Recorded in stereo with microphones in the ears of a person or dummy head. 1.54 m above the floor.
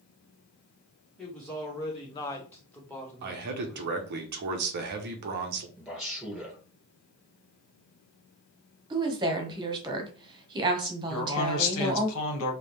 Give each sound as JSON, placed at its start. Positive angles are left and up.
{"t": 1.2, "sound": "a man speaking", "side_deg": 5, "distance_m": 1.0}
{"t": 3.2, "sound": "a man speaking", "side_deg": -50, "distance_m": 0.8}
{"t": 5.8, "sound": "a man speaking", "side_deg": 0, "distance_m": 1.6}
{"t": 8.9, "sound": "a woman speaking", "side_deg": -20, "distance_m": 0.9}
{"t": 11.1, "sound": "a man speaking", "side_deg": 80, "distance_m": 1.2}